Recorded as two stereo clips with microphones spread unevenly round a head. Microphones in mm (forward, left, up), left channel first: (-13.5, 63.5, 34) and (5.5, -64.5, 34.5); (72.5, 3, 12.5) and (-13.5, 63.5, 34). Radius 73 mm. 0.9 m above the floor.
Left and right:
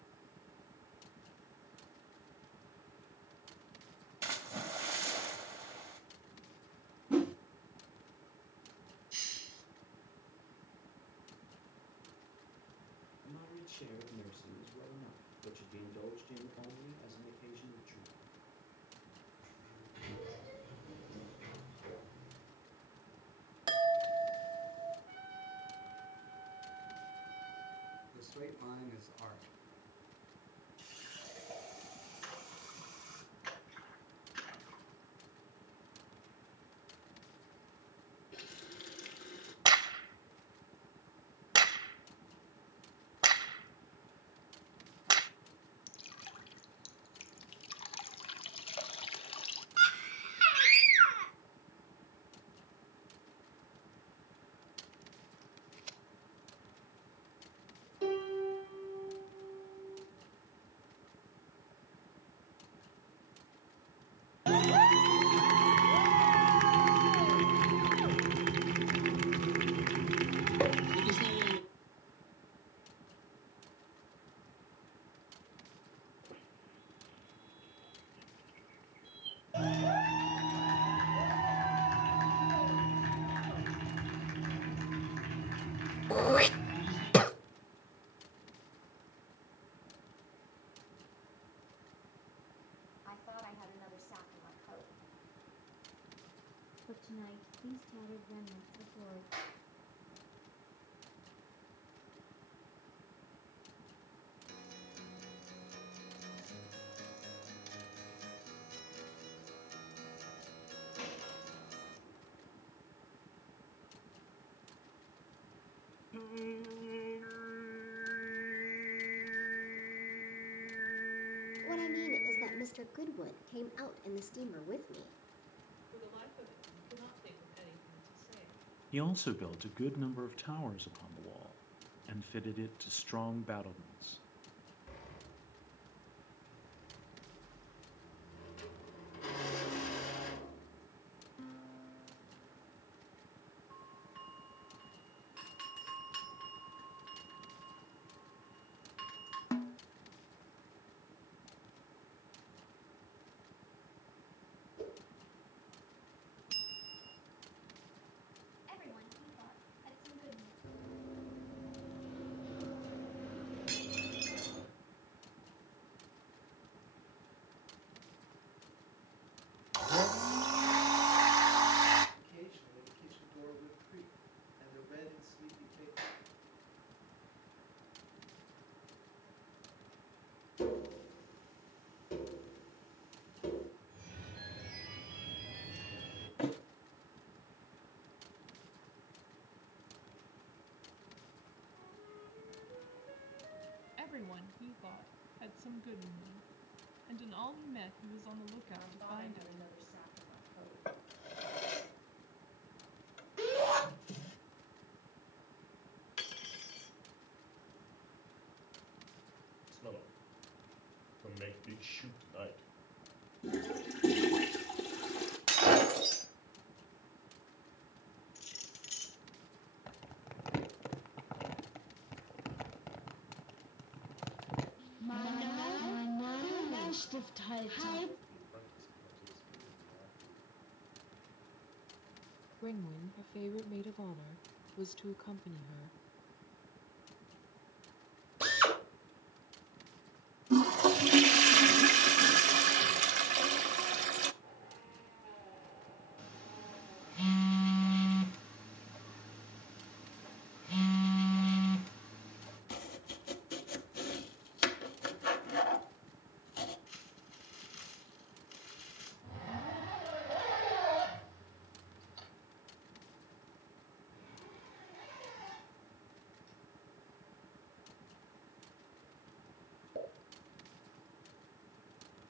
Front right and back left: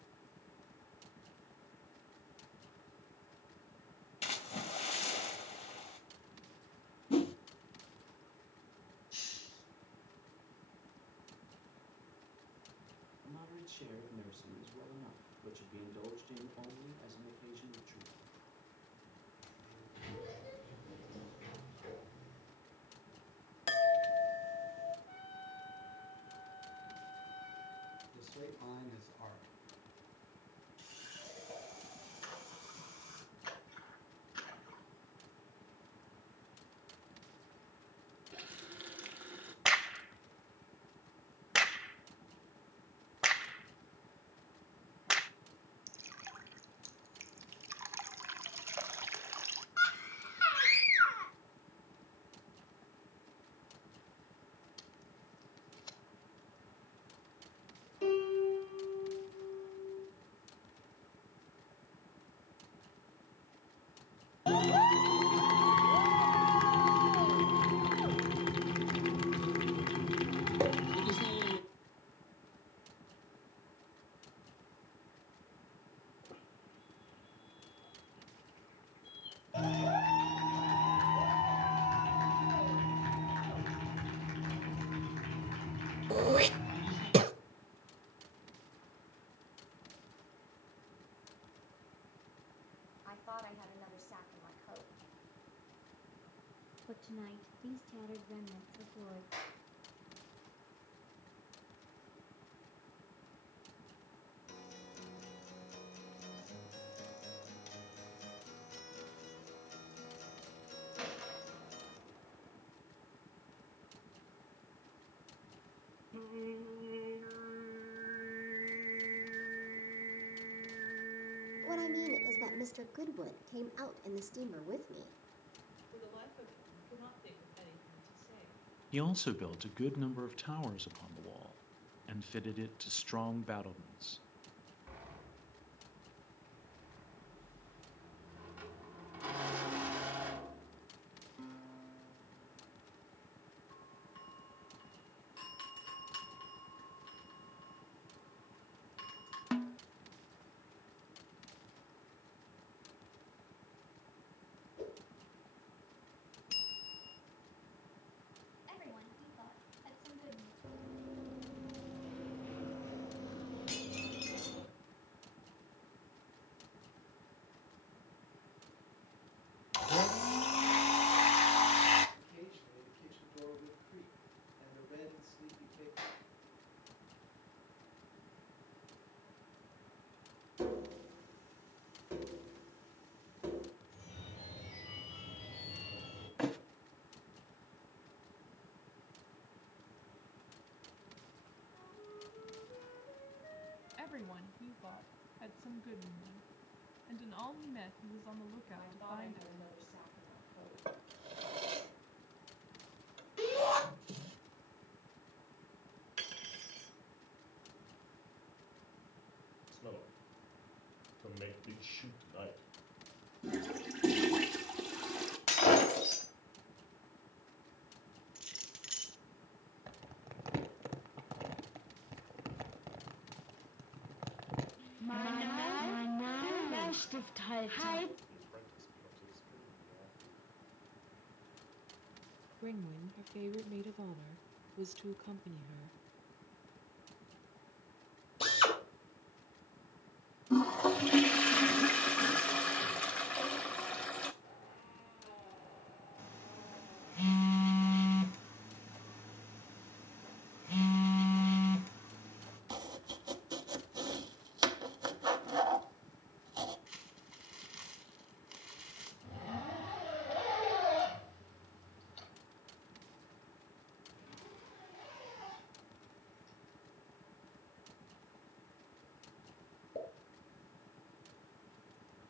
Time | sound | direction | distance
4.2 | a splash | 10° right | 1.8 m
7.1 | a whoosh | straight ahead | 0.6 m
9.1 | a hiss | 75° right | 1.4 m
13.2 | a man speaking | 85° left | 1.8 m
19.4 | a sliding door | 35° right | 7 m
23.7 | a chime | 20° right | 1.1 m
25.1 | a trumpet | 50° right | 6.5 m
28.1 | a man speaking | 65° right | 2.5 m
30.8 | a running tap | 20° right | 6 m
32.2 | a splash | 10° left | 5 m
38.3 | a running tap | 70° left | 1.2 m
39.6 | a crack | 120° right | 0.7 m
45.9 | dripping | 75° left | 0.6 m
49.8 | a scream | 95° right | 1.1 m
54.8 | tape being pulled | 80° right | 0.7 m
58.0 | a piano | 25° right | 4.5 m
64.5 | a clap | 70° right | 0.7 m
70.6 | a pop | 170° left | 0.5 m
76.2 | a squeak | 90° right | 0.6 m
79.5 | a clap | 40° right | 6 m
86.1 | throat clearing | 175° left | 0.6 m
93.0 | a woman speaking | 25° left | 3 m
96.9 | a woman speaking | 45° left | 1.4 m
99.3 | a clap | 25° right | 7 m
104.5 | a guitar | 65° right | 1.3 m
111.0 | a gunshot | 60° left | 1.8 m
116.1 | singing | 165° left | 0.8 m
121.6 | a woman speaking | 85° left | 1.6 m
125.9 | a woman speaking | 40° right | 4 m
128.9 | a man speaking | 30° left | 0.8 m
134.9 | a sliding door | 65° left | 2 m
141.4 | a guitar | 45° left | 5 m
143.7 | a doorbell | straight ahead | 5 m
149.5 | a snare drum | 40° left | 0.8 m
154.8 | a whoosh | 20° right | 6 m
156.5 | a bell | 40° right | 0.5 m
158.7 | a woman speaking | 15° left | 6.5 m
160.6 | running footsteps | 80° left | 2 m
163.7 | dishes clattering | 60° right | 2.5 m
169.7 | a blender | 15° right | 1.2 m
172.2 | a man speaking | 40° right | 7.5 m
176.0 | a clap | 35° right | 5 m
180.6 | tapping | 70° left | 2.0 m
183.9 | a phone ringing | 65° right | 2 m
186.4 | a thud | 60° left | 1.0 m
191.7 | a flute | 50° right | 3 m
194.0 | a woman speaking | 100° right | 0.9 m
198.8 | a woman speaking | 45° right | 5.5 m
200.8 | a drawer | 130° left | 0.9 m
203.4 | a shout | 10° right | 6 m
206.2 | cutlery clinking | 135° left | 1.5 m
209.7 | a man speaking | 5° left | 4 m
213.4 | a toilet flushing | 55° left | 2.5 m
215.5 | breaking glass | 30° right | 3 m
218.3 | keys jangling | 60° left | 1.1 m
219.9 | crumpling | 160° left | 0.8 m
224.8 | a cupboard door | 40° left | 1.0 m
228.3 | a man speaking | 50° left | 3.5 m
232.6 | a woman speaking | 145° left | 0.6 m
238.4 | a drill | 5° right | 3 m
240.5 | a toilet flushing | 115° right | 0.5 m
244.4 | a squeak | 30° right | 5.5 m
246.2 | a phone buzzing | 20° left | 1.6 m
252.7 | chopping | 90° left | 0.7 m
256.9 | crumpling | 60° left | 3 m
259.2 | a zipper | 15° right | 8.5 m
264.1 | a zipper | 35° right | 5.5 m
269.9 | a pop | 55° right | 2.5 m